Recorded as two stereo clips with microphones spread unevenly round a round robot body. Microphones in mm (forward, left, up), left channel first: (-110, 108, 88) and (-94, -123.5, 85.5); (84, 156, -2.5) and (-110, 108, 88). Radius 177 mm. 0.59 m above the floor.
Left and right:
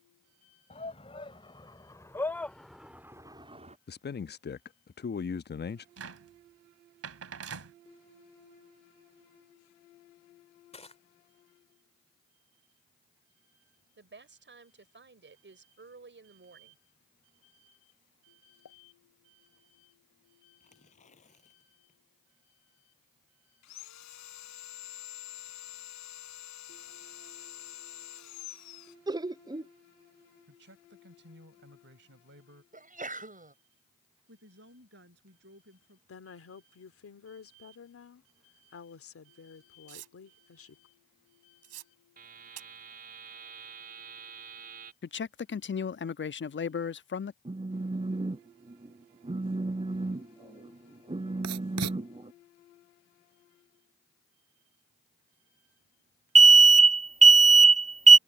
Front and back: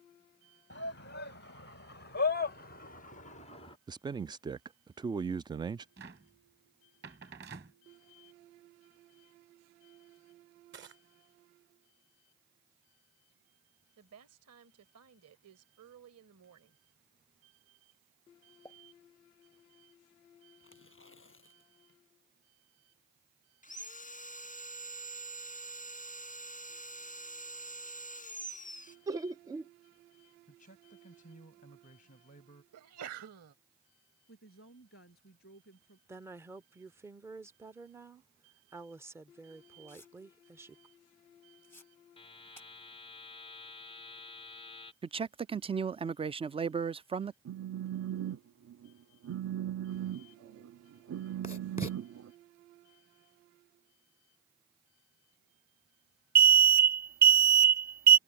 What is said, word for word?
The spinning stick, a tool used in ancient The best time to find it is early in the morning. To check the continual emigration of labor. With his own guns, we drove him from... Then I hope your finger is better now, Alice said very politely as she... To check the continual emigration of laborers from the...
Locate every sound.
0.7 s a shout: 25° left; by 3.8 s 30° right
3.9 s a man speaking: 100° left
6.0 s a cupboard door: 110° right
10.7 s crushing: 155° left
14.0 s a woman speaking: 125° right
18.6 s a pop: 95° left
20.6 s tearing paper: 25° left
23.6 s sawing: 75° left
29.1 s laughter: 50° right
30.5 s a man speaking: 40° right
32.7 s a sneeze: 140° right
34.3 s a woman speaking: 35° right
36.1 s a woman speaking: 105° left
39.9 s tearing paper: 65° right
42.2 s a buzzer: 35° right
45.0 s a man speaking: 115° left
47.5 s a phone buzzing: 145° right
51.4 s writing: 60° right
56.4 s an alarm: 115° right